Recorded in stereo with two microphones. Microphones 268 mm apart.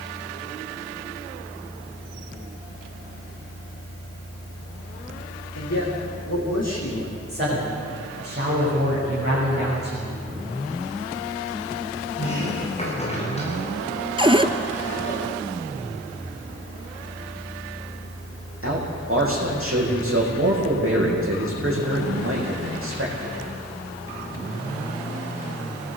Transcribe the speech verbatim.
Suddenly, a shower of water came rounding down the chimney. Alp Arslan showed himself more forbearing to his prisoner than Mike had expected.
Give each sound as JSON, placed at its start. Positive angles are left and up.
{"t": 5.5, "sound": "a man speaking", "side_deg": 75, "distance_m": 8.5}
{"t": 7.3, "sound": "a man speaking", "side_deg": -35, "distance_m": 9.5}
{"t": 12.1, "sound": "a sliding door", "side_deg": 25, "distance_m": 10.0}
{"t": 14.2, "sound": "a cupboard door", "side_deg": -20, "distance_m": 1.1}
{"t": 18.6, "sound": "a man speaking", "side_deg": -50, "distance_m": 8.0}